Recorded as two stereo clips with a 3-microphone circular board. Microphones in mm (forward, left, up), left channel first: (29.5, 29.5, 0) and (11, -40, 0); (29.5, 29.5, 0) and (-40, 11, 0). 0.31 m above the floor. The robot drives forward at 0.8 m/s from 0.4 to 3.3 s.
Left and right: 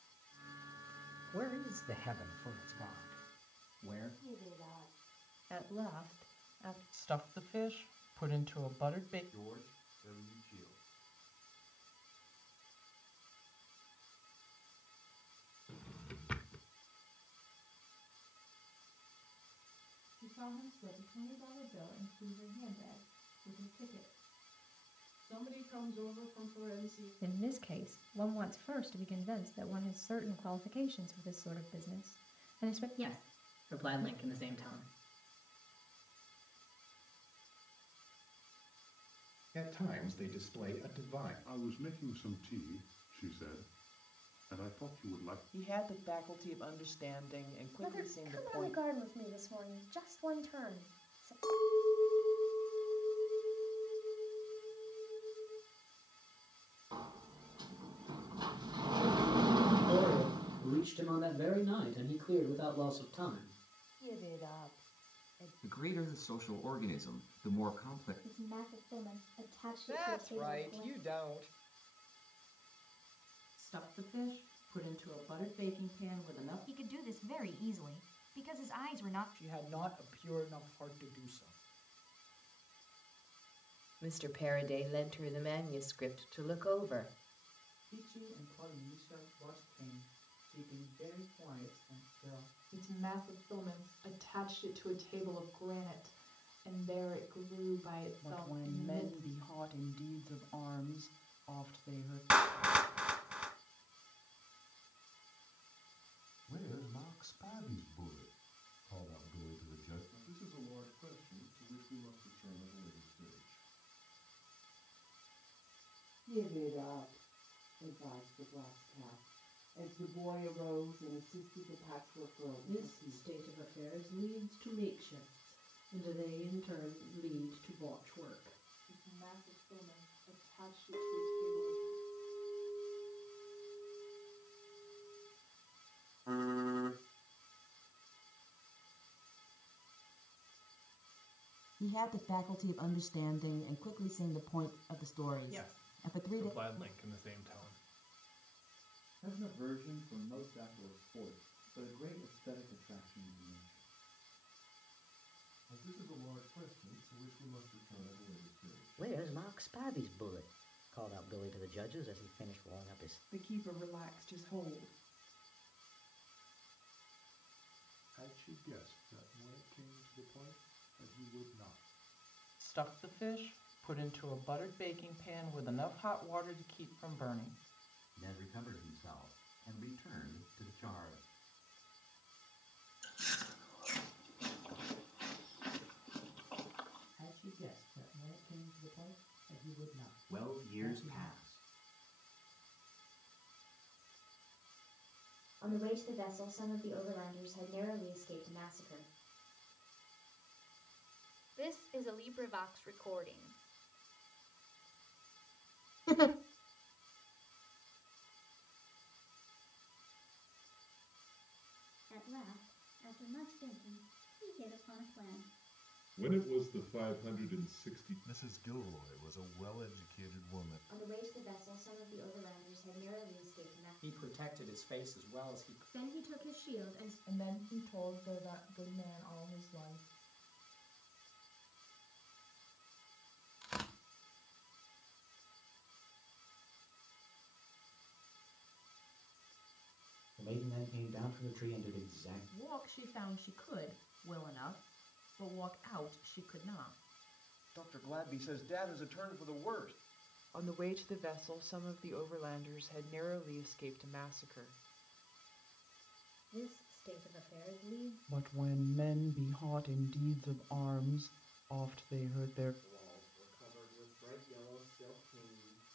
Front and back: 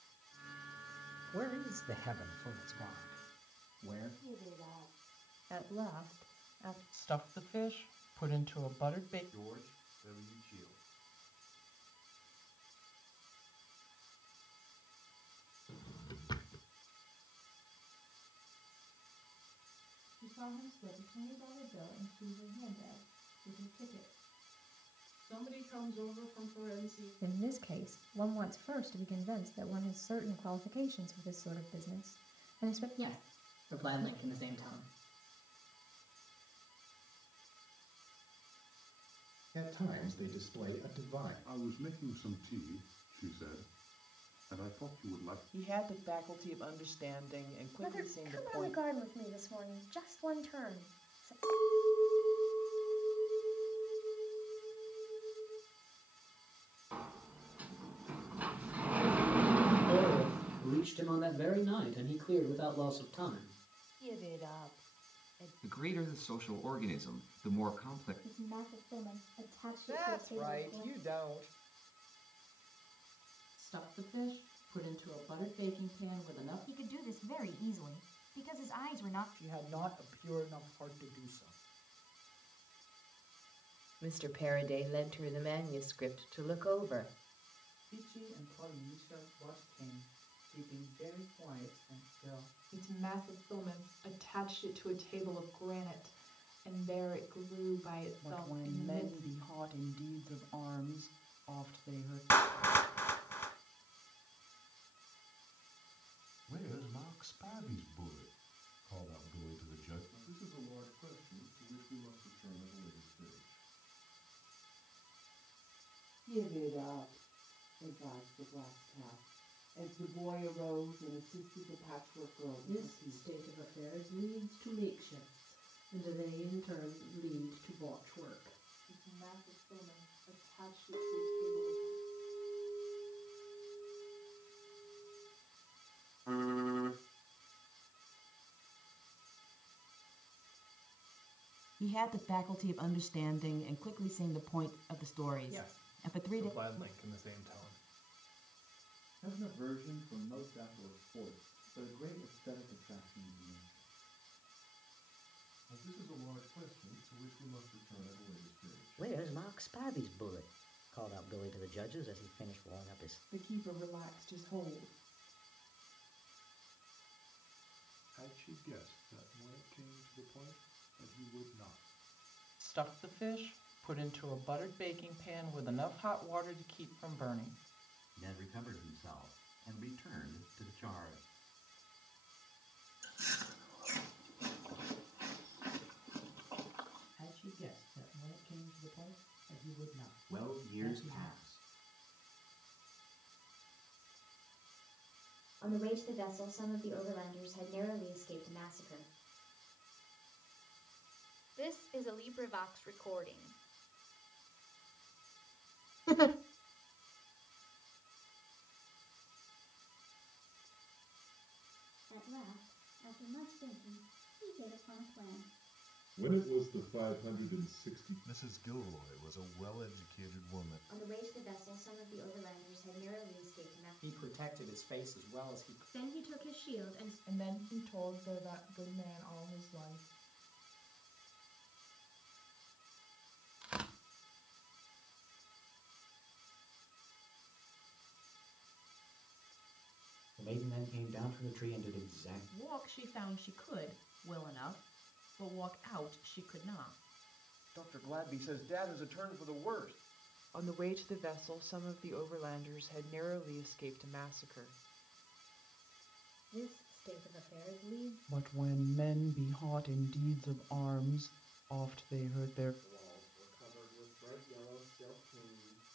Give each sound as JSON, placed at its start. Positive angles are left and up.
{"t": 1.3, "sound": "a man speaking", "azimuth_deg": -125, "distance_m": 1.2}
{"t": 4.2, "sound": "a woman speaking", "azimuth_deg": -175, "distance_m": 2.0}
{"t": 5.5, "sound": "a woman speaking", "azimuth_deg": -165, "distance_m": 1.3}
{"t": 6.9, "sound": "a woman speaking", "azimuth_deg": -40, "distance_m": 1.3}
{"t": 9.3, "sound": "a man speaking", "azimuth_deg": 130, "distance_m": 2.5}
{"t": 15.7, "sound": "a drawer", "azimuth_deg": 0, "distance_m": 0.6}
{"t": 20.2, "sound": "a woman speaking", "azimuth_deg": -145, "distance_m": 3.0}
{"t": 25.3, "sound": "a woman speaking", "azimuth_deg": -85, "distance_m": 6.0}
{"t": 27.2, "sound": "a woman speaking", "azimuth_deg": -175, "distance_m": 1.6}
{"t": 33.0, "sound": "a woman speaking", "azimuth_deg": -175, "distance_m": 4.5}
{"t": 39.5, "sound": "a man speaking", "azimuth_deg": 180, "distance_m": 6.0}
{"t": 41.5, "sound": "a man speaking", "azimuth_deg": 160, "distance_m": 3.0}
{"t": 45.5, "sound": "a woman speaking", "azimuth_deg": 135, "distance_m": 1.7}
{"t": 47.8, "sound": "a woman speaking", "azimuth_deg": -85, "distance_m": 1.7}
{"t": 51.4, "sound": "a clink", "azimuth_deg": 75, "distance_m": 1.0}
{"t": 56.9, "sound": "a sliding door", "azimuth_deg": -95, "distance_m": 0.6}
{"t": 59.9, "sound": "a man speaking", "azimuth_deg": -85, "distance_m": 7.5}
{"t": 64.0, "sound": "a woman speaking", "azimuth_deg": 105, "distance_m": 2.0}
{"t": 65.6, "sound": "a man speaking", "azimuth_deg": 95, "distance_m": 2.5}
{"t": 68.2, "sound": "a woman speaking", "azimuth_deg": -105, "distance_m": 9.0}
{"t": 69.9, "sound": "a woman speaking", "azimuth_deg": -170, "distance_m": 1.2}
{"t": 73.6, "sound": "a woman speaking", "azimuth_deg": -145, "distance_m": 4.0}
{"t": 76.7, "sound": "a woman speaking", "azimuth_deg": -35, "distance_m": 1.4}
{"t": 79.3, "sound": "a man speaking", "azimuth_deg": 175, "distance_m": 1.9}
{"t": 84.0, "sound": "a woman speaking", "azimuth_deg": 170, "distance_m": 1.4}
{"t": 87.9, "sound": "a man speaking", "azimuth_deg": -90, "distance_m": 10.0}
{"t": 92.7, "sound": "a woman speaking", "azimuth_deg": -85, "distance_m": 4.0}
{"t": 98.2, "sound": "a woman speaking", "azimuth_deg": 140, "distance_m": 1.8}
{"t": 102.3, "sound": "a clap", "azimuth_deg": -40, "distance_m": 1.6}
{"t": 106.5, "sound": "a man speaking", "azimuth_deg": 105, "distance_m": 2.5}
{"t": 110.1, "sound": "a man speaking", "azimuth_deg": -125, "distance_m": 5.5}
{"t": 116.3, "sound": "a woman speaking", "azimuth_deg": -70, "distance_m": 9.5}
{"t": 122.7, "sound": "a woman speaking", "azimuth_deg": -115, "distance_m": 5.0}
{"t": 128.9, "sound": "a woman speaking", "azimuth_deg": -100, "distance_m": 7.5}
{"t": 130.9, "sound": "a clink", "azimuth_deg": -140, "distance_m": 2.5}
{"t": 136.3, "sound": "typing on a keyboard", "azimuth_deg": -90, "distance_m": 2.0}
{"t": 141.8, "sound": "a woman speaking", "azimuth_deg": 90, "distance_m": 1.8}
{"t": 145.5, "sound": "a woman speaking", "azimuth_deg": -165, "distance_m": 1.8}
{"t": 149.2, "sound": "a man speaking", "azimuth_deg": -115, "distance_m": 4.0}
{"t": 155.7, "sound": "a man speaking", "azimuth_deg": -75, "distance_m": 8.0}
{"t": 159.0, "sound": "a man speaking", "azimuth_deg": -45, "distance_m": 1.0}
{"t": 163.3, "sound": "a woman speaking", "azimuth_deg": 180, "distance_m": 4.5}
{"t": 168.1, "sound": "a man speaking", "azimuth_deg": -95, "distance_m": 2.5}
{"t": 172.6, "sound": "a woman speaking", "azimuth_deg": 130, "distance_m": 1.8}
{"t": 178.2, "sound": "a man speaking", "azimuth_deg": 125, "distance_m": 2.5}
{"t": 183.0, "sound": "chewing", "azimuth_deg": 155, "distance_m": 2.5}
{"t": 187.2, "sound": "a man speaking", "azimuth_deg": -75, "distance_m": 6.5}
{"t": 190.3, "sound": "a man speaking", "azimuth_deg": -145, "distance_m": 4.5}
{"t": 195.6, "sound": "a woman speaking", "azimuth_deg": -85, "distance_m": 8.0}
{"t": 201.6, "sound": "a woman speaking", "azimuth_deg": -50, "distance_m": 1.3}
{"t": 206.1, "sound": "a giggle", "azimuth_deg": 50, "distance_m": 0.7}
{"t": 212.1, "sound": "a woman speaking", "azimuth_deg": 175, "distance_m": 4.5}
{"t": 216.2, "sound": "a man speaking", "azimuth_deg": 175, "distance_m": 6.0}
{"t": 218.2, "sound": "a man speaking", "azimuth_deg": 50, "distance_m": 1.0}
{"t": 220.9, "sound": "a woman speaking", "azimuth_deg": -85, "distance_m": 4.5}
{"t": 224.0, "sound": "a man speaking", "azimuth_deg": -125, "distance_m": 3.0}
{"t": 225.9, "sound": "a woman speaking", "azimuth_deg": -60, "distance_m": 3.5}
{"t": 227.3, "sound": "a woman speaking", "azimuth_deg": 110, "distance_m": 2.0}
{"t": 233.6, "sound": "tearing paper", "azimuth_deg": 155, "distance_m": 0.7}
{"t": 240.4, "sound": "a man speaking", "azimuth_deg": -85, "distance_m": 7.0}
{"t": 242.5, "sound": "a woman speaking", "azimuth_deg": 65, "distance_m": 1.4}
{"t": 247.8, "sound": "a man speaking", "azimuth_deg": 145, "distance_m": 2.0}
{"t": 250.5, "sound": "a woman speaking", "azimuth_deg": -145, "distance_m": 1.0}
{"t": 256.5, "sound": "a woman speaking", "azimuth_deg": -160, "distance_m": 1.3}
{"t": 258.3, "sound": "a woman speaking", "azimuth_deg": -50, "distance_m": 1.1}
{"t": 262.8, "sound": "a man speaking", "azimuth_deg": -140, "distance_m": 6.5}